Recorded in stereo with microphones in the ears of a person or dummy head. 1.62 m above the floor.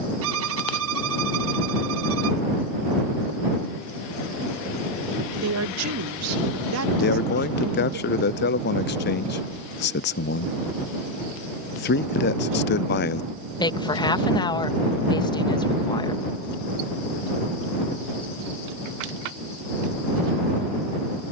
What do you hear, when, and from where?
0.2 s a violin: 70° right (ahead or behind)
5.4 s a woman speaking: 90° right
7.0 s a man speaking: 50° left (ahead or behind)
13.6 s a woman speaking: 25° left (ahead or behind)